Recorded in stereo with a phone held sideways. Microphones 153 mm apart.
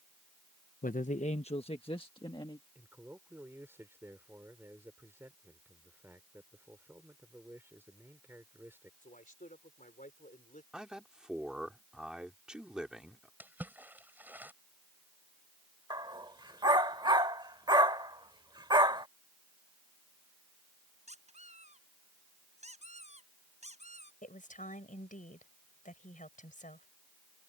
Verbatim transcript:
Whether the angels exist in any... In colloquial usage, therefore, there is a presentment of the fact that the fulfillment of the wish is the main characteristic. So I stood up with my rifle and lit... I've had four. I've two living. It was time, indeed, that he helped himself.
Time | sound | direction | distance
0.8 | a man speaking | 65° left (ahead or behind) | ?
2.8 | a man speaking | 15° right (ahead or behind) | ?
9.0 | a man speaking | 60° left (ahead or behind) | ?
10.7 | a man speaking | 5° right (ahead or behind) | ?
13.4 | a splash | 10° right (ahead or behind) | ?
15.9 | a dog barking | 30° right (ahead or behind) | ?
21.1 | a squeak | 50° right (ahead or behind) | ?
24.2 | a woman speaking | 60° left (ahead or behind) | ?